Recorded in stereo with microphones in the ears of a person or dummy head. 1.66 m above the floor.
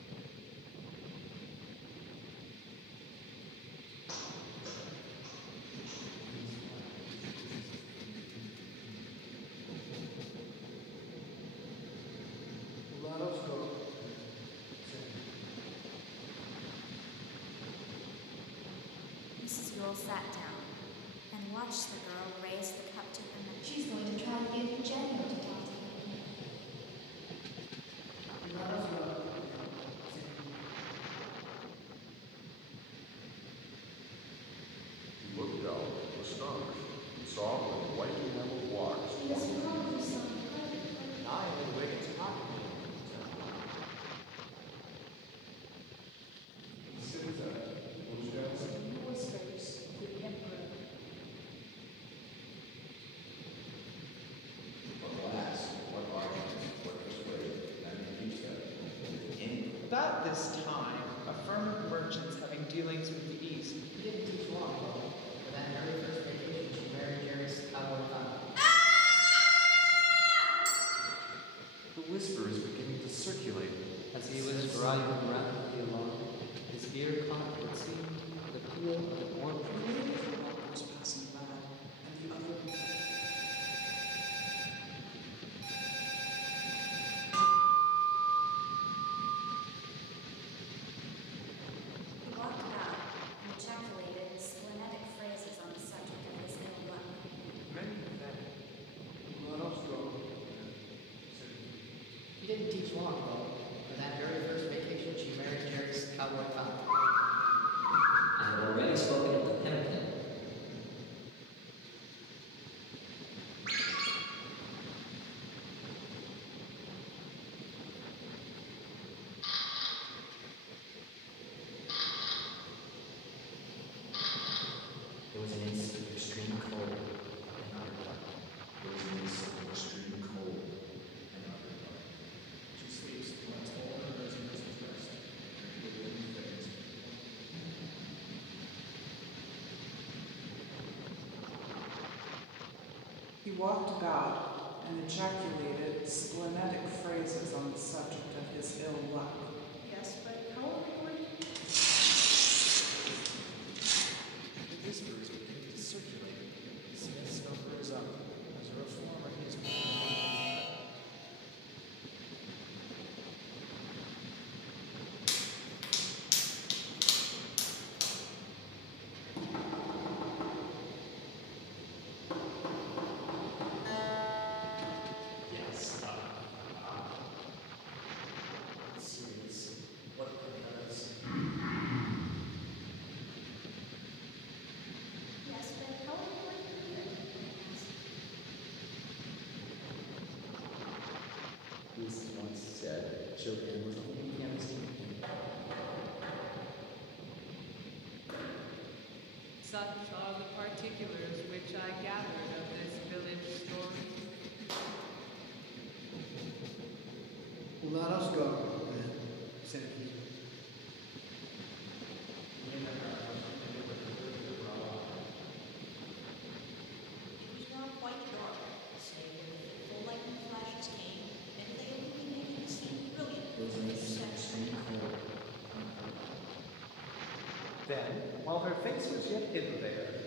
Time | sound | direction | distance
4.1 | footsteps | centre (ahead or behind) | 1.7 m
6.3 | a man speaking | 45° left (ahead or behind) | 1.8 m
12.9 | a man speaking | 15° left (ahead or behind) | 0.8 m
19.4 | a woman speaking | 70° left (ahead or behind) | 0.6 m
23.6 | a woman speaking | 40° right (ahead or behind) | 1.5 m
28.4 | a man speaking | 40° left (ahead or behind) | 1.7 m
35.2 | a man speaking | 20° right (ahead or behind) | 0.8 m
39.2 | a woman speaking | 35° left (ahead or behind) | 1.4 m
41.1 | a man speaking | 35° right (ahead or behind) | 0.8 m
46.9 | a man speaking | 80° right | 2 m
48.7 | a woman speaking | 15° left (ahead or behind) | 0.6 m
55.0 | a man speaking | 40° left (ahead or behind) | 1.3 m
59.8 | a woman speaking | 35° left (ahead or behind) | 0.6 m
64.0 | a man speaking | 25° right (ahead or behind) | 1.8 m
68.6 | a scream | 70° left (ahead or behind) | 1.3 m
70.7 | a bell | 80° right | 1.5 m
72.0 | a man speaking | 10° right (ahead or behind) | 0.5 m
74.1 | a man speaking | 30° left (ahead or behind) | 0.6 m
79.6 | a woman speaking | 70° right (ahead or behind) | 1.3 m
82.7 | a ringtone | 60° right (ahead or behind) | 1.3 m
87.3 | a guitar | 5° right (ahead or behind) | 1.5 m
92.2 | a woman speaking | 60° right (ahead or behind) | 1.0 m
97.7 | a man speaking | centre (ahead or behind) | 0.9 m
99.3 | a man speaking | 10° right (ahead or behind) | 1.1 m
102.4 | a man speaking | 45° right (ahead or behind) | 1.1 m
106.9 | a bird | 45° left (ahead or behind) | 0.6 m
108.4 | a man speaking | 70° left (ahead or behind) | 2 m
113.7 | a ringtone | 35° right (ahead or behind) | 0.9 m
119.4 | a camera shutter | 50° left (ahead or behind) | 1.1 m
125.3 | a man speaking | 5° left (ahead or behind) | 0.8 m
128.8 | a man speaking | 25° right (ahead or behind) | 1.3 m
132.8 | a man speaking | 45° right (ahead or behind) | 1.5 m
137.5 | a microwave | centre (ahead or behind) | 1.0 m
143.4 | a woman speaking | 55° right (ahead or behind) | 0.6 m
149.8 | a woman speaking | 50° left (ahead or behind) | 0.9 m
151.4 | tearing paper | 65° right (ahead or behind) | 0.7 m
154.7 | a man speaking | 40° right (ahead or behind) | 0.6 m
159.6 | a buzzer | 65° left (ahead or behind) | 1.3 m
165.3 | a pop | 55° left (ahead or behind) | 0.9 m
168.4 | knocking | 30° left (ahead or behind) | 0.8 m
173.8 | a guitar | 45° left (ahead or behind) | 2 m
175.5 | a man speaking | 20° right (ahead or behind) | 1.9 m
178.8 | a man speaking | 65° right (ahead or behind) | 1.0 m
181.2 | throat clearing | 65° left (ahead or behind) | 1.4 m
185.4 | a woman speaking | 55° left (ahead or behind) | 1.0 m
192.0 | a man speaking | 20° left (ahead or behind) | 0.7 m
195.2 | knocking | 45° right (ahead or behind) | 1.3 m
198.3 | a dropped coin | 35° left (ahead or behind) | 1.7 m
199.6 | a woman speaking | 50° right (ahead or behind) | 0.7 m
204.7 | an explosion | 35° right (ahead or behind) | 0.8 m
207.8 | a man speaking | 45° right (ahead or behind) | 0.6 m
212.6 | a man speaking | 20° left (ahead or behind) | 1.6 m
217.4 | a man speaking | 75° left (ahead or behind) | 0.9 m
223.6 | a man speaking | 75° right (ahead or behind) | 0.8 m
227.9 | a man speaking | 15° left (ahead or behind) | 0.6 m